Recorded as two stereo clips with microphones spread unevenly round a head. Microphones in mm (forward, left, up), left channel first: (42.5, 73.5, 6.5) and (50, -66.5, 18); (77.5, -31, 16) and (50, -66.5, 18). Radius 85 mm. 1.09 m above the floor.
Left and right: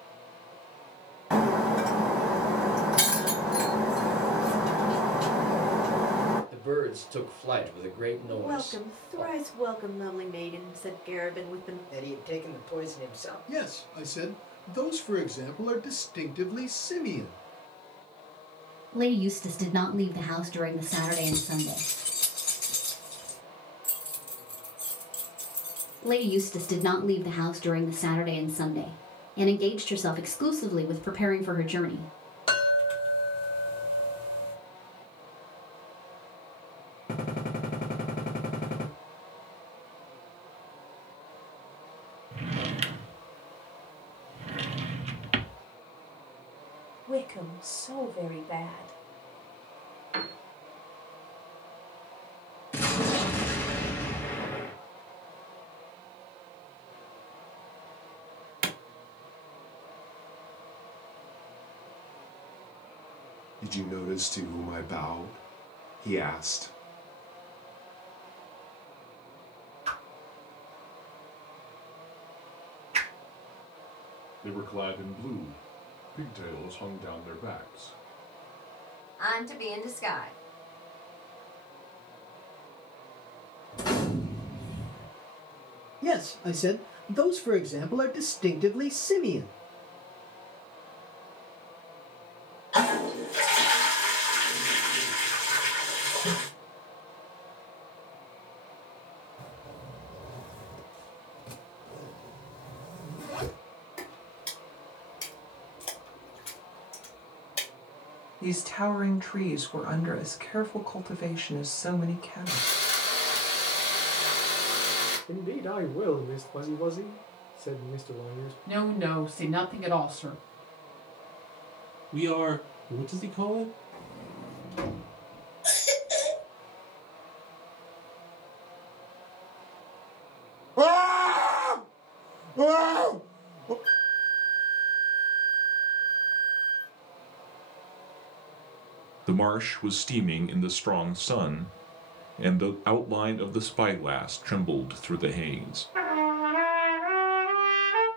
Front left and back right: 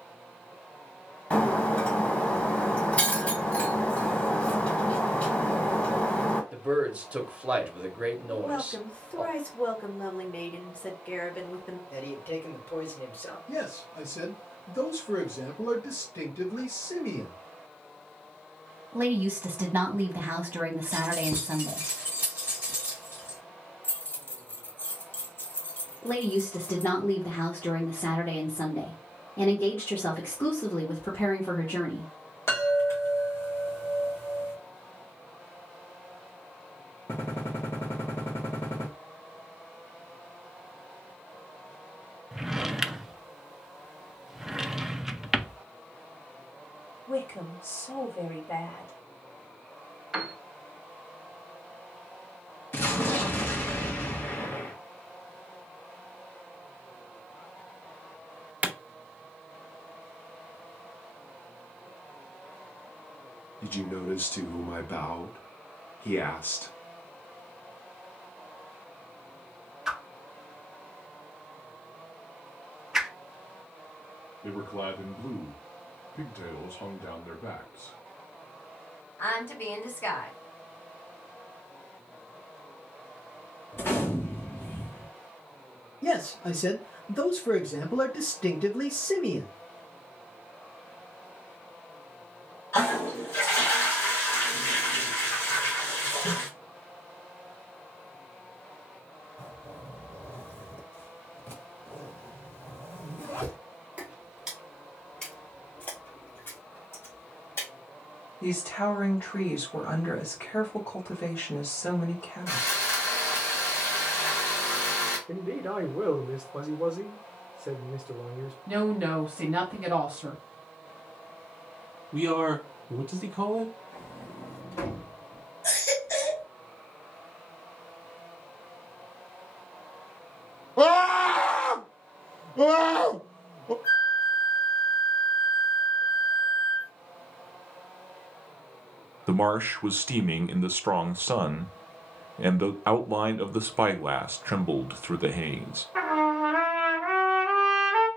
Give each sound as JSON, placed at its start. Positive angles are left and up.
{"t": 1.3, "sound": "breaking glass", "azimuth_deg": -5, "distance_m": 1.8}
{"t": 6.5, "sound": "a man speaking", "azimuth_deg": -70, "distance_m": 1.1}
{"t": 8.2, "sound": "a woman speaking", "azimuth_deg": -5, "distance_m": 1.4}
{"t": 11.9, "sound": "a man speaking", "azimuth_deg": 20, "distance_m": 2.0}
{"t": 13.5, "sound": "a man speaking", "azimuth_deg": 90, "distance_m": 1.0}
{"t": 18.9, "sound": "a woman speaking", "azimuth_deg": -90, "distance_m": 1.0}
{"t": 20.9, "sound": "keys jangling", "azimuth_deg": 165, "distance_m": 1.0}
{"t": 23.8, "sound": "keys jangling", "azimuth_deg": 15, "distance_m": 2.0}
{"t": 26.0, "sound": "a woman speaking", "azimuth_deg": 95, "distance_m": 0.8}
{"t": 32.5, "sound": "a chime", "azimuth_deg": 45, "distance_m": 1.7}
{"t": 37.1, "sound": "a gunshot", "azimuth_deg": 80, "distance_m": 1.2}
{"t": 42.3, "sound": "a drawer", "azimuth_deg": -45, "distance_m": 0.5}
{"t": 47.1, "sound": "a woman speaking", "azimuth_deg": 35, "distance_m": 2.0}
{"t": 50.1, "sound": "a piano", "azimuth_deg": -50, "distance_m": 1.2}
{"t": 52.7, "sound": "an explosion", "azimuth_deg": 20, "distance_m": 1.2}
{"t": 58.6, "sound": "a clap", "azimuth_deg": -70, "distance_m": 0.8}
{"t": 63.6, "sound": "a man speaking", "azimuth_deg": 35, "distance_m": 1.1}
{"t": 69.9, "sound": "a whoosh", "azimuth_deg": -45, "distance_m": 0.9}
{"t": 74.4, "sound": "a man speaking", "azimuth_deg": 25, "distance_m": 1.3}
{"t": 79.2, "sound": "a woman speaking", "azimuth_deg": 25, "distance_m": 2.0}
{"t": 83.7, "sound": "a gunshot", "azimuth_deg": 35, "distance_m": 1.5}
{"t": 86.0, "sound": "a man speaking", "azimuth_deg": 5, "distance_m": 0.9}
{"t": 92.7, "sound": "a toilet flushing", "azimuth_deg": 65, "distance_m": 2.0}
{"t": 99.4, "sound": "a zipper", "azimuth_deg": 40, "distance_m": 2.0}
{"t": 104.0, "sound": "footsteps", "azimuth_deg": -165, "distance_m": 1.2}
{"t": 108.4, "sound": "a woman speaking", "azimuth_deg": 20, "distance_m": 1.8}
{"t": 112.5, "sound": "sawing", "azimuth_deg": 45, "distance_m": 1.7}
{"t": 115.3, "sound": "a man speaking", "azimuth_deg": 155, "distance_m": 0.7}
{"t": 118.7, "sound": "a woman speaking", "azimuth_deg": -170, "distance_m": 0.9}
{"t": 122.1, "sound": "a man speaking", "azimuth_deg": -90, "distance_m": 0.6}
{"t": 123.9, "sound": "a sliding door", "azimuth_deg": 60, "distance_m": 1.7}
{"t": 125.6, "sound": "a baby crying", "azimuth_deg": 50, "distance_m": 2.0}
{"t": 130.8, "sound": "a scream", "azimuth_deg": -15, "distance_m": 0.8}
{"t": 133.8, "sound": "a flute", "azimuth_deg": 70, "distance_m": 1.2}
{"t": 139.3, "sound": "a man speaking", "azimuth_deg": -95, "distance_m": 0.6}
{"t": 145.9, "sound": "a trumpet", "azimuth_deg": -55, "distance_m": 1.2}